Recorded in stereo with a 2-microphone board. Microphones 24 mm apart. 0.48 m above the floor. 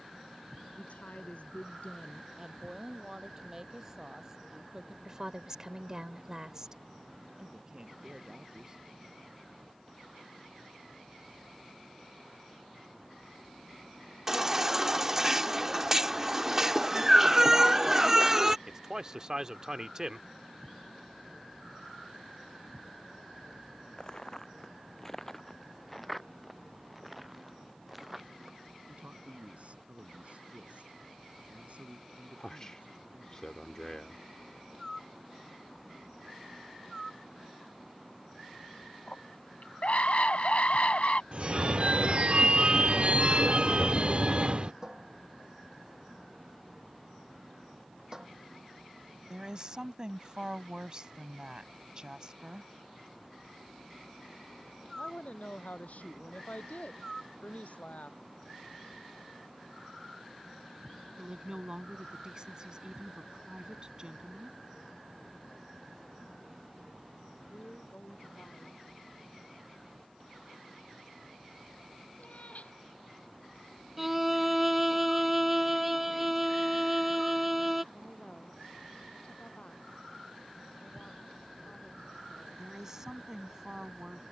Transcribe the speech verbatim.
The tide is good done. Add boiling water to make a sauce and cook it. Her father was coming down at last. Uncle can't bear doctors. It's twice the size of Tiny Tim. He taught the use of a loose wrist. Absolute independence. Hush, said Andrea. There is something far worse than that, Jasper. I wouldn't know how to shoot one if I did. Bernice laughed. To live no longer with the decencies even of a private gentleman? We're going to buy it. Milo, what's up, Papa? I want Father to be killed. There is something far worse.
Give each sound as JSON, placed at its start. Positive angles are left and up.
{"t": 0.8, "sound": "a woman speaking", "side_deg": 80}
{"t": 2.4, "sound": "a woman speaking", "side_deg": -20}
{"t": 5.0, "sound": "a woman speaking", "side_deg": -25}
{"t": 7.4, "sound": "a man speaking", "side_deg": -25}
{"t": 14.3, "sound": "a baby crying", "side_deg": -20}
{"t": 18.7, "sound": "a man speaking", "side_deg": -25}
{"t": 24.0, "sound": "footsteps", "side_deg": 35}
{"t": 28.9, "sound": "a man speaking", "side_deg": -65}
{"t": 32.4, "sound": "a man speaking", "side_deg": 25}
{"t": 39.1, "sound": "a scream", "side_deg": 60}
{"t": 41.3, "sound": "a phone ringing", "side_deg": -50}
{"t": 44.8, "sound": "a cupboard door", "side_deg": -25}
{"t": 49.3, "sound": "a woman speaking", "side_deg": -30}
{"t": 55.0, "sound": "a woman speaking", "side_deg": 85}
{"t": 61.2, "sound": "a woman speaking", "side_deg": -35}
{"t": 67.5, "sound": "a woman speaking", "side_deg": 80}
{"t": 72.2, "sound": "a cat meowing", "side_deg": 85}
{"t": 74.0, "sound": "a violin", "side_deg": -10}
{"t": 77.9, "sound": "a woman speaking", "side_deg": 60}
{"t": 82.6, "sound": "a woman speaking", "side_deg": -25}